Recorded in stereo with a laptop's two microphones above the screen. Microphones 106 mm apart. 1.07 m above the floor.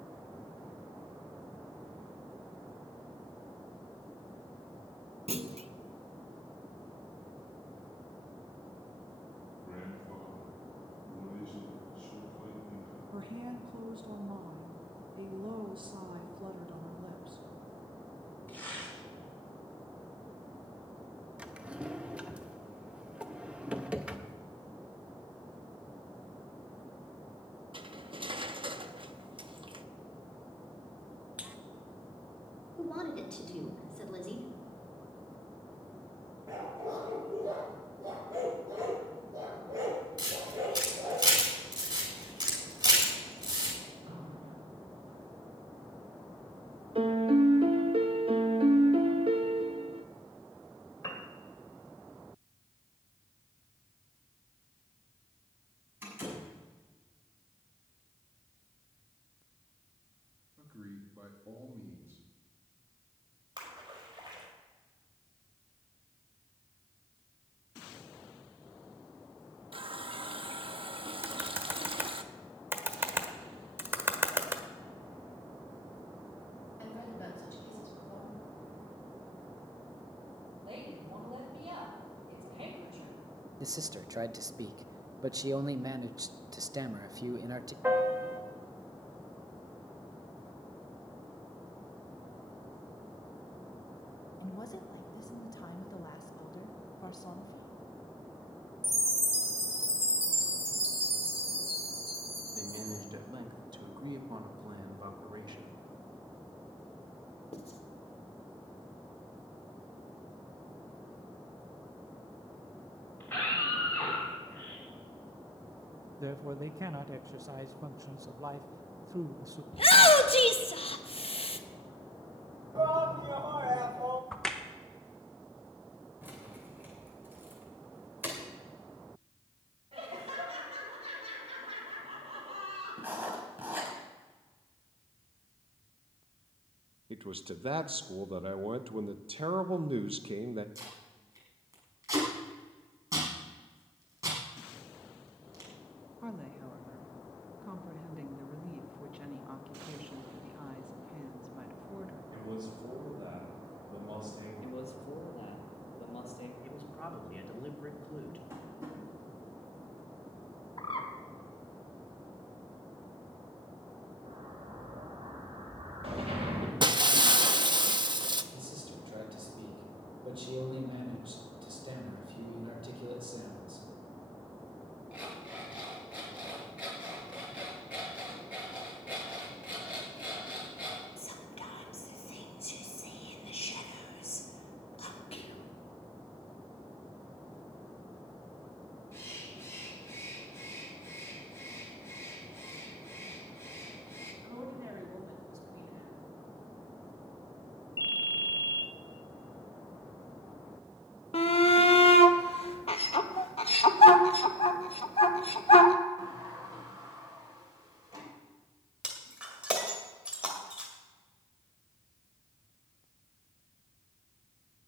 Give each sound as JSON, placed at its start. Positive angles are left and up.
{"t": 5.3, "sound": "a clunk", "side_deg": -75, "distance_m": 0.6}
{"t": 9.6, "sound": "a man speaking", "side_deg": 10, "distance_m": 6.5}
{"t": 13.1, "sound": "a woman speaking", "side_deg": -50, "distance_m": 0.9}
{"t": 18.5, "sound": "tearing paper", "side_deg": 20, "distance_m": 4.0}
{"t": 21.4, "sound": "a drawer", "side_deg": -10, "distance_m": 0.6}
{"t": 27.7, "sound": "cutlery clinking", "side_deg": -55, "distance_m": 0.6}
{"t": 31.4, "sound": "a buzzer", "side_deg": -15, "distance_m": 0.6}
{"t": 32.8, "sound": "a woman speaking", "side_deg": 10, "distance_m": 3.0}
{"t": 36.5, "sound": "a dog barking", "side_deg": -30, "distance_m": 5.5}
{"t": 40.2, "sound": "a camera shutter", "side_deg": -45, "distance_m": 4.0}
{"t": 44.1, "sound": "a running tap", "side_deg": -70, "distance_m": 4.0}
{"t": 47.0, "sound": "a piano", "side_deg": -60, "distance_m": 0.6}
{"t": 51.0, "sound": "a piano", "side_deg": 35, "distance_m": 2.0}
{"t": 56.0, "sound": "a door slam", "side_deg": -20, "distance_m": 7.0}
{"t": 60.6, "sound": "a man speaking", "side_deg": -25, "distance_m": 1.7}
{"t": 63.6, "sound": "a splash", "side_deg": -45, "distance_m": 5.5}
{"t": 69.7, "sound": "a running tap", "side_deg": -55, "distance_m": 0.8}
{"t": 71.2, "sound": "typing on a keyboard", "side_deg": -20, "distance_m": 1.3}
{"t": 76.8, "sound": "a woman speaking", "side_deg": 20, "distance_m": 7.0}
{"t": 80.7, "sound": "a woman speaking", "side_deg": -60, "distance_m": 5.0}
{"t": 83.6, "sound": "a man speaking", "side_deg": -35, "distance_m": 0.6}
{"t": 87.8, "sound": "a piano", "side_deg": -25, "distance_m": 1.6}
{"t": 94.4, "sound": "a woman speaking", "side_deg": 35, "distance_m": 1.0}
{"t": 98.8, "sound": "a chime", "side_deg": -75, "distance_m": 3.0}
{"t": 102.5, "sound": "a man speaking", "side_deg": -45, "distance_m": 1.5}
{"t": 107.5, "sound": "writing", "side_deg": 70, "distance_m": 1.5}
{"t": 113.2, "sound": "a scream", "side_deg": 20, "distance_m": 6.5}
{"t": 116.2, "sound": "a man speaking", "side_deg": -30, "distance_m": 0.7}
{"t": 119.7, "sound": "a shout", "side_deg": 65, "distance_m": 0.9}
{"t": 122.8, "sound": "a shout", "side_deg": -40, "distance_m": 1.0}
{"t": 124.3, "sound": "a crack", "side_deg": 5, "distance_m": 0.8}
{"t": 126.2, "sound": "keys jangling", "side_deg": -20, "distance_m": 2.5}
{"t": 129.9, "sound": "laughter", "side_deg": -75, "distance_m": 3.5}
{"t": 133.0, "sound": "writing", "side_deg": -20, "distance_m": 4.0}
{"t": 137.1, "sound": "a man speaking", "side_deg": -60, "distance_m": 0.7}
{"t": 140.8, "sound": "tape being pulled", "side_deg": -30, "distance_m": 5.0}
{"t": 146.2, "sound": "a woman speaking", "side_deg": -10, "distance_m": 0.8}
{"t": 152.3, "sound": "a man speaking", "side_deg": -45, "distance_m": 4.5}
{"t": 154.6, "sound": "a man speaking", "side_deg": 75, "distance_m": 1.5}
{"t": 156.6, "sound": "a man speaking", "side_deg": 15, "distance_m": 2.5}
{"t": 158.5, "sound": "tapping", "side_deg": -30, "distance_m": 2.5}
{"t": 160.8, "sound": "a bird", "side_deg": 55, "distance_m": 1.1}
{"t": 164.3, "sound": "an explosion", "side_deg": -75, "distance_m": 4.0}
{"t": 166.8, "sound": "breaking glass", "side_deg": -45, "distance_m": 0.5}
{"t": 168.5, "sound": "a man speaking", "side_deg": -55, "distance_m": 3.5}
{"t": 175.1, "sound": "an alarm clock", "side_deg": -10, "distance_m": 7.5}
{"t": 181.2, "sound": "whispering", "side_deg": 70, "distance_m": 1.4}
{"t": 185.3, "sound": "whispering", "side_deg": 65, "distance_m": 0.9}
{"t": 189.1, "sound": "a bird", "side_deg": 25, "distance_m": 2.0}
{"t": 194.4, "sound": "a woman speaking", "side_deg": -30, "distance_m": 2.0}
{"t": 198.0, "sound": "a ringtone", "side_deg": -30, "distance_m": 0.6}
{"t": 201.3, "sound": "a shout", "side_deg": 70, "distance_m": 1.1}
{"t": 206.2, "sound": "a sliding door", "side_deg": -35, "distance_m": 5.0}
{"t": 209.0, "sound": "breaking glass", "side_deg": -10, "distance_m": 1.9}